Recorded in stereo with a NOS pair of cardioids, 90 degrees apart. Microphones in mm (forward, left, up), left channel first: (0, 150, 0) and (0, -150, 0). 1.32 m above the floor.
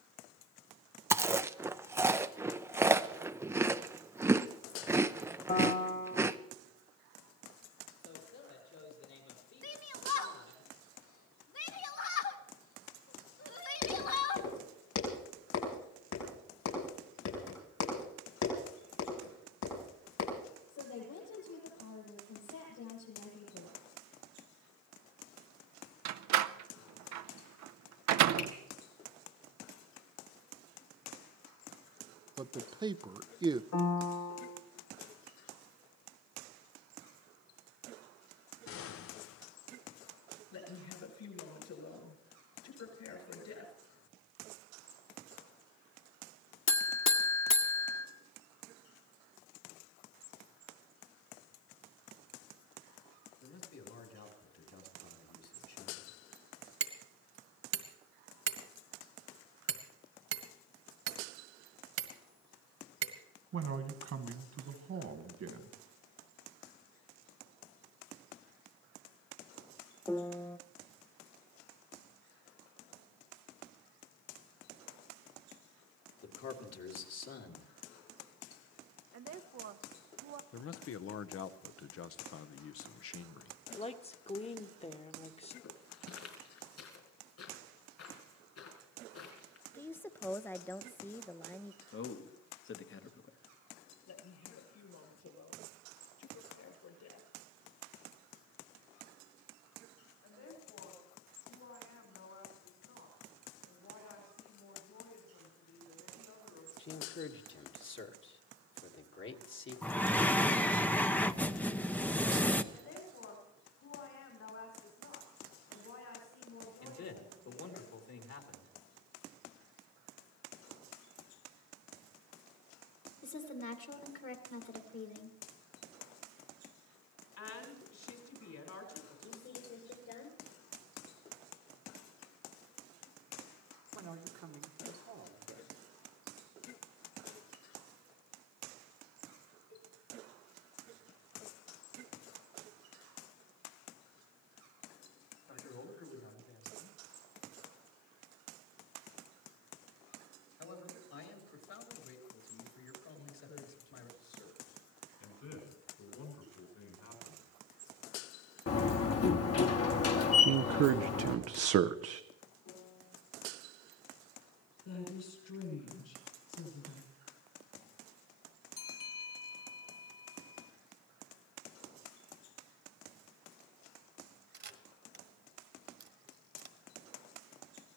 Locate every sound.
1.1 s chewing: 10° right, 0.6 m
5.5 s a piano: 30° left, 1.9 m
8.0 s a man speaking: 70° left, 4.5 m
9.6 s a shout: 50° left, 2.5 m
13.8 s footsteps: 65° left, 6 m
20.7 s a woman speaking: 65° left, 8 m
26.1 s a door slam: 65° right, 0.7 m
28.4 s a finger snap: 60° left, 3 m
32.4 s a man speaking: 15° right, 0.6 m
33.7 s a piano: 55° left, 1.6 m
38.7 s an explosion: 50° left, 0.6 m
40.5 s a man speaking: 70° left, 9 m
46.7 s a buzzer: 45° left, 1.8 m
53.4 s a man speaking: 55° left, 3.5 m
56.8 s hammering: 60° right, 1.8 m
63.5 s a man speaking: 55° right, 1.7 m
70.1 s a piano: 5° left, 0.7 m
76.2 s a man speaking: 60° left, 2.5 m
79.1 s a woman speaking: 55° right, 0.9 m
80.5 s a man speaking: 55° left, 0.9 m
83.8 s a woman speaking: 20° left, 1.3 m
85.6 s footsteps: 60° left, 5 m
89.7 s a woman speaking: 10° left, 0.7 m
91.9 s a man speaking: 45° left, 1.4 m
94.1 s a man speaking: 65° left, 8 m
100.2 s a woman speaking: 65° left, 5 m
106.8 s a man speaking: 40° left, 1.7 m
109.8 s breathing: 5° left, 0.7 m
112.7 s a woman speaking: 60° left, 4.5 m
116.8 s a man speaking: 60° left, 3 m
123.2 s a woman speaking: 50° left, 2 m
127.4 s a woman speaking: 65° left, 5 m
129.1 s a woman speaking: 65° left, 4 m
133.9 s a man speaking: 70° right, 1.6 m
139.7 s a cowbell: 55° left, 3.5 m
145.5 s a man speaking: 55° left, 3.5 m
150.6 s a man speaking: 65° left, 4.5 m
153.1 s a man speaking: 65° left, 8 m
155.2 s a man speaking: 65° left, 7 m
158.7 s a door slam: 55° left, 1.9 m
160.4 s a man speaking: 55° right, 0.6 m
162.7 s a piano: 65° left, 8.5 m
164.8 s a woman speaking: 65° left, 7 m
168.8 s a bell: 50° left, 1.5 m
174.5 s a camera shutter: 40° right, 1.4 m